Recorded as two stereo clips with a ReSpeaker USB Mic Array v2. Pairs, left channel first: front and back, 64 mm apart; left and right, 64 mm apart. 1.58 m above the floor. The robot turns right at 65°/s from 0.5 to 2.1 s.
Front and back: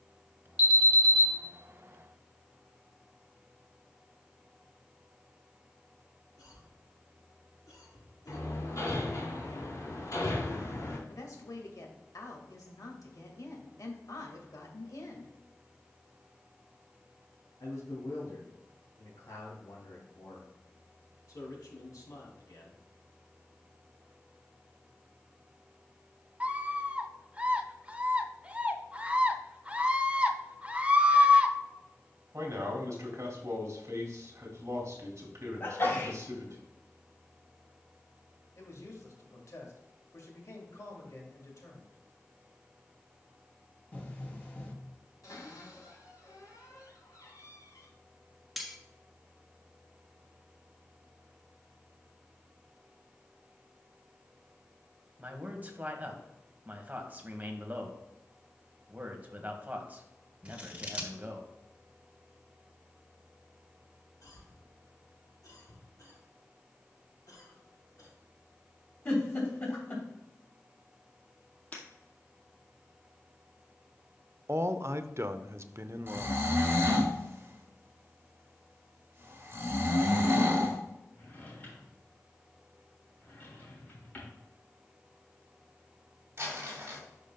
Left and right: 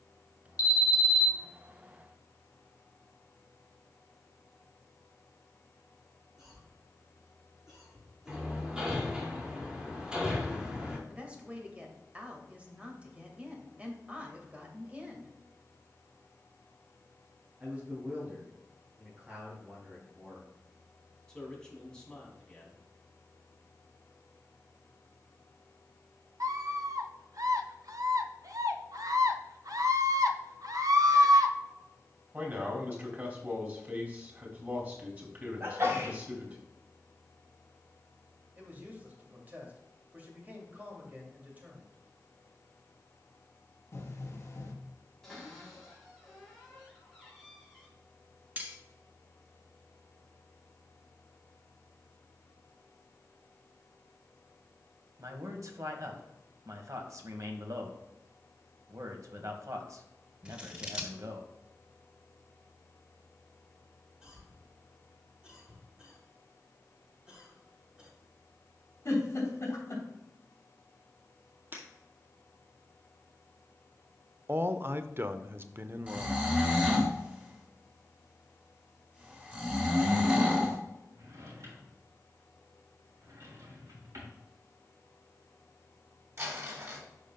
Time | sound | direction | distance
0.6 | an alarm | 115° left | 2 m
6.4 | a cough | 5° right | 4 m
8.3 | hammering | 15° right | 1.9 m
11.1 | a woman speaking | 20° right | 1.8 m
17.6 | a man speaking | 10° right | 3 m
21.3 | a man speaking | 15° left | 2.5 m
26.4 | a scream | 110° right | 0.9 m
32.3 | a man speaking | 145° right | 2.5 m
35.6 | a sneeze | 45° right | 2.5 m
38.5 | a man speaking | 30° right | 2.5 m
43.9 | a pop | 60° left | 1.4 m
45.2 | a cupboard door | 10° left | 3.5 m
48.6 | cutlery clinking | 95° right | 0.9 m
55.2 | a man speaking | 120° right | 1.3 m
60.5 | scissors | 140° right | 1.4 m
64.2 | a cough | 15° right | 4 m
69.0 | a giggle | 50° left | 3 m
71.7 | breaking glass | 50° right | 2 m
74.5 | a man speaking | 140° right | 0.5 m
76.1 | snoring | 150° right | 1.8 m
81.1 | a drawer | 60° right | 3.5 m
86.4 | crumpling | 130° right | 3.5 m